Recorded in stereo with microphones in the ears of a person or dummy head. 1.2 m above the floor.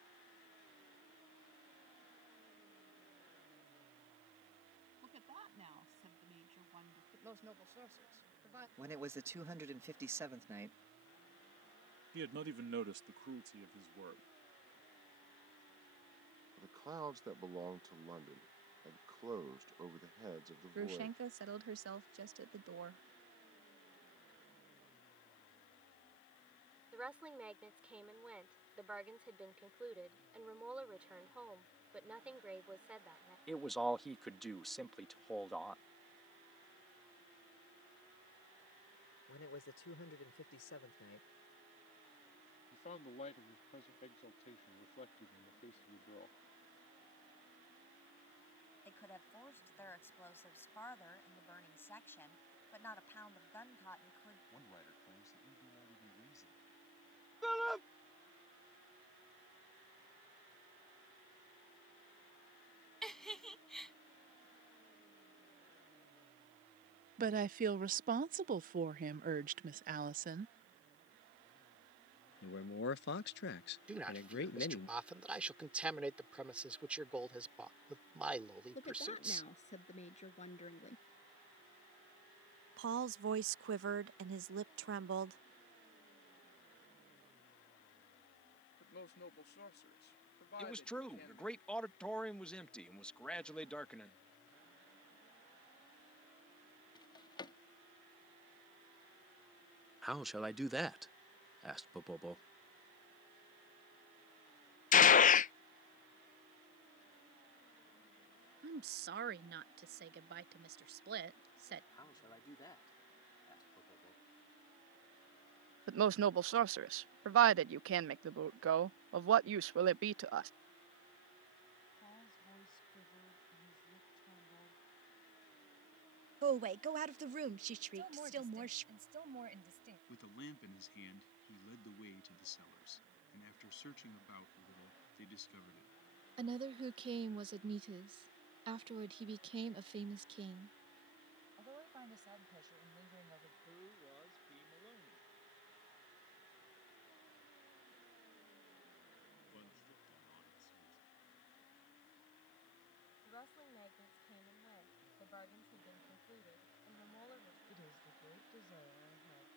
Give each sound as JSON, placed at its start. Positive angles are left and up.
{"t": 5.0, "sound": "a woman speaking", "side_deg": -25}
{"t": 7.1, "sound": "a woman speaking", "side_deg": -15}
{"t": 8.8, "sound": "a man speaking", "side_deg": -15}
{"t": 12.1, "sound": "a man speaking", "side_deg": -55}
{"t": 16.6, "sound": "a man speaking", "side_deg": -15}
{"t": 20.8, "sound": "a woman speaking", "side_deg": -80}
{"t": 26.9, "sound": "a woman speaking", "side_deg": 0}
{"t": 33.5, "sound": "a man speaking", "side_deg": 5}
{"t": 39.3, "sound": "a man speaking", "side_deg": 75}
{"t": 42.7, "sound": "a man speaking", "side_deg": 40}
{"t": 48.9, "sound": "a woman speaking", "side_deg": 10}
{"t": 54.5, "sound": "a man speaking", "side_deg": 20}
{"t": 57.4, "sound": "a shout", "side_deg": 5}
{"t": 63.0, "sound": "a giggle", "side_deg": 0}
{"t": 67.2, "sound": "a woman speaking", "side_deg": -40}
{"t": 72.4, "sound": "a man speaking", "side_deg": 60}
{"t": 73.9, "sound": "a man speaking", "side_deg": -10}
{"t": 78.8, "sound": "a woman speaking", "side_deg": 40}
{"t": 82.8, "sound": "a woman speaking", "side_deg": -65}
{"t": 88.8, "sound": "a woman speaking", "side_deg": 60}
{"t": 90.6, "sound": "a man speaking", "side_deg": 5}
{"t": 97.0, "sound": "a drawer", "side_deg": 30}
{"t": 100.0, "sound": "a man speaking", "side_deg": -5}
{"t": 104.9, "sound": "a gunshot", "side_deg": 45}
{"t": 108.6, "sound": "a woman speaking", "side_deg": -50}
{"t": 111.9, "sound": "a man speaking", "side_deg": 25}
{"t": 115.9, "sound": "a woman speaking", "side_deg": -80}
{"t": 121.9, "sound": "a woman speaking", "side_deg": 25}
{"t": 126.4, "sound": "a woman speaking", "side_deg": -50}
{"t": 127.8, "sound": "a woman speaking", "side_deg": -40}
{"t": 130.1, "sound": "a man speaking", "side_deg": 70}
{"t": 136.4, "sound": "a woman speaking", "side_deg": -35}
{"t": 141.6, "sound": "a woman speaking", "side_deg": -20}
{"t": 143.7, "sound": "a man speaking", "side_deg": 5}
{"t": 149.4, "sound": "a man speaking", "side_deg": 75}
{"t": 153.2, "sound": "a woman speaking", "side_deg": 30}
{"t": 157.7, "sound": "a woman speaking", "side_deg": 25}